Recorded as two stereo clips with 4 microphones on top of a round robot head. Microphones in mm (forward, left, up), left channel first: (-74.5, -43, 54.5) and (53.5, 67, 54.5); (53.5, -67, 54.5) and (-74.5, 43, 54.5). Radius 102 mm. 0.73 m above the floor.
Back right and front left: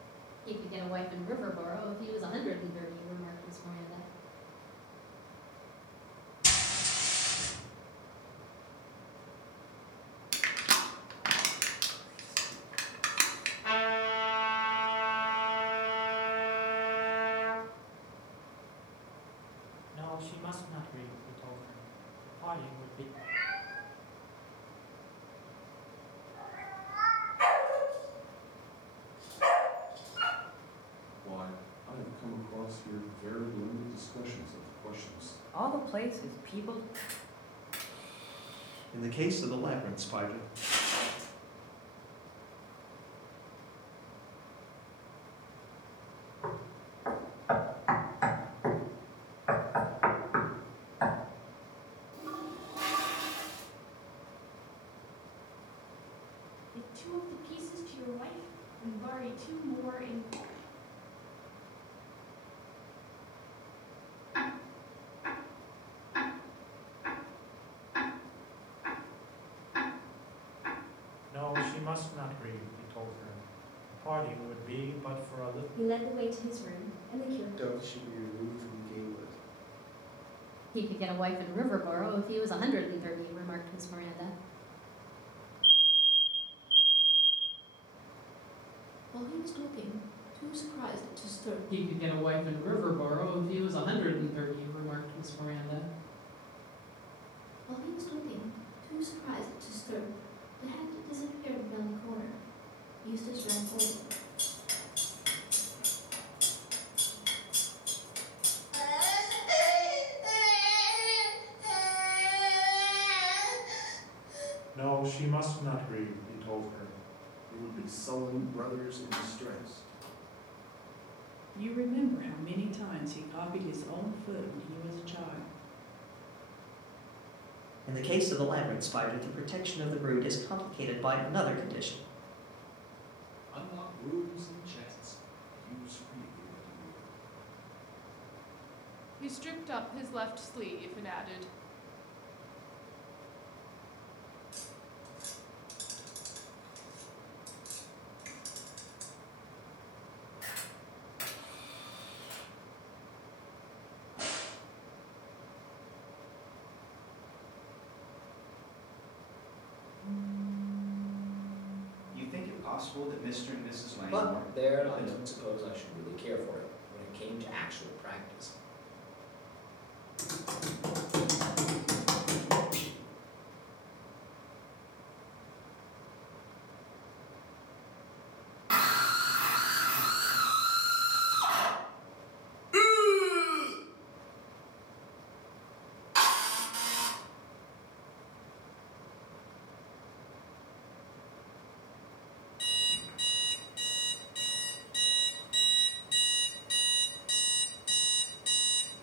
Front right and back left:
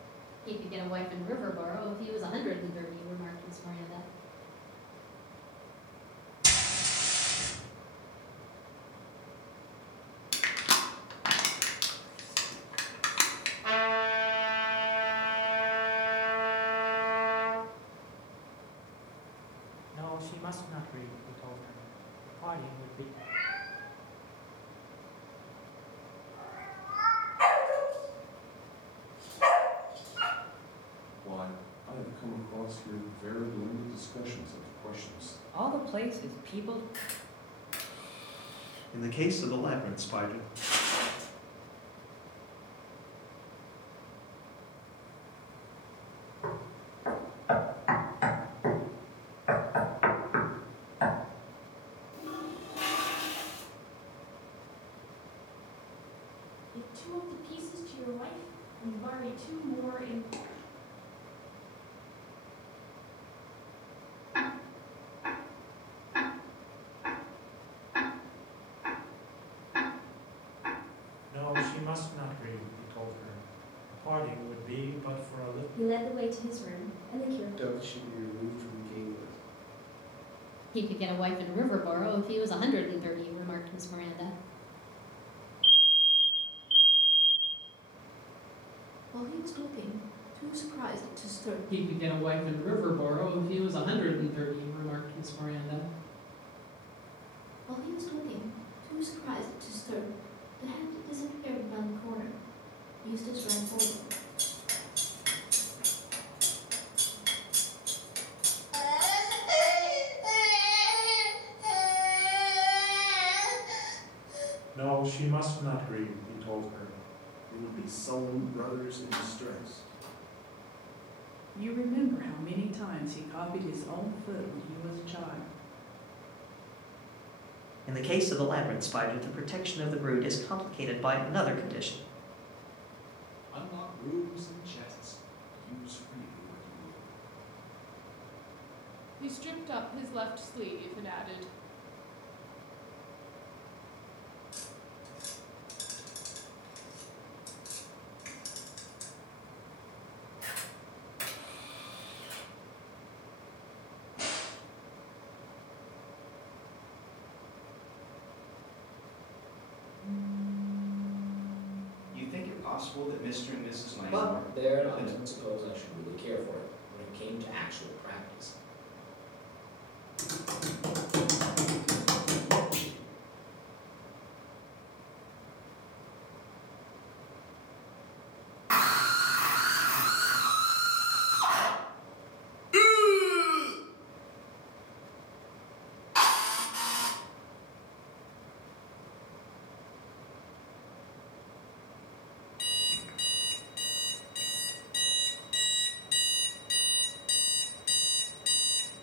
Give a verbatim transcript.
He could get a wife in Riverboro if he was one hundred thirty, remarked Miss Miranda. No, she must not grieve, he told her. The party would be... Why, I have come across here very limited discussions of the questions. All the places, people... In the case of the labyrinth, Spider... Give two of the pieces to your wife and borrow two more in... No, she must not grieve, he told her. The parting would be but for a little... He led the way to his room, and the curate... Doves should be removed from the game list. He could get a wife in Riverboro if he was one hundred thirty, remarked Miss Miranda. While he was looking, too surprised to stir. He could get a wife in Riverboro if he was one hundred thirty, remarked Miss Miranda. While he was looking, too surprised to stir, the hand disappeared around the corner. Eustace ran forward. No, she must not grieve, he told her. We will be sullen brothers in distress. You remember how many times he copied his own foot when he was a child. In the case of the labyrinth spider, the protection of the brood is complicated by another condition. Unlock rooms and chests. Use freely what you will. He stripped up his left sleeve and added, possible that Mister and Missus Langmore... But there, I don't suppose I should really care for it when it came to actual practice.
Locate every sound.
0.5 s a woman speaking: 65° left, 1.1 m; by 4.1 s 110° right, 1.9 m
6.4 s frying: 160° right, 1.4 m
10.3 s crushing: 10° left, 0.6 m
13.6 s a trumpet: 155° right, 1.8 m
19.9 s a man speaking: 100° right, 0.7 m
23.1 s a cat meowing: 20° left, 0.9 m
27.4 s a dog barking: 105° right, 1.8 m
31.2 s a man speaking: 100° right, 1.8 m
35.5 s a man speaking: 155° left, 0.6 m
36.9 s a camera shutter: 35° right, 0.7 m
38.9 s a man speaking: 5° right, 0.6 m
40.5 s crumpling: 135° right, 1.9 m
46.4 s knocking: 75° right, 1.0 m
52.1 s a toilet flushing: 20° right, 0.6 m
56.7 s a woman speaking: 95° right, 1.9 m
60.3 s a dropped coin: 20° left, 0.5 m
64.3 s ticking: 140° right, 1.2 m
71.3 s a man speaking: 120° left, 0.8 m
75.8 s a woman speaking: 110° right, 1.0 m
77.6 s a man speaking: 100° left, 0.9 m
80.7 s a woman speaking: 25° right, 0.5 m
85.6 s a fire alarm: 130° right, 1.5 m
89.1 s a woman speaking: 165° right, 0.8 m
91.7 s a woman speaking: 140° right, 1.6 m
97.7 s a woman speaking: 115° right, 2.0 m
103.4 s scissors: 175° left, 1.1 m
108.7 s a baby crying: 110° right, 0.7 m
114.7 s a man speaking: 160° right, 1.7 m
117.5 s a man speaking: 40° right, 1.0 m
119.1 s keys jangling: 170° right, 1.1 m
121.5 s a woman speaking: 65° left, 0.8 m
127.9 s a man speaking: 60° left, 0.7 m
133.5 s a man speaking: 30° right, 0.8 m
139.2 s a woman speaking: 130° left, 0.5 m
144.5 s tapping: 15° right, 1.1 m
150.4 s a camera shutter: 155° right, 1.8 m
154.2 s a crack: 35° right, 1.6 m
160.0 s a pop: 115° left, 0.8 m
162.1 s a man speaking: 15° right, 1.4 m
164.1 s a man speaking: 135° left, 1.0 m
170.2 s typing on a keyboard: 155° left, 0.7 m
172.7 s a clunk: 100° right, 0.5 m
178.7 s a scream: 75° left, 0.9 m
182.7 s a scream: 65° right, 0.6 m
186.2 s a drill: 45° left, 0.8 m
192.6 s an alarm clock: 75° right, 0.6 m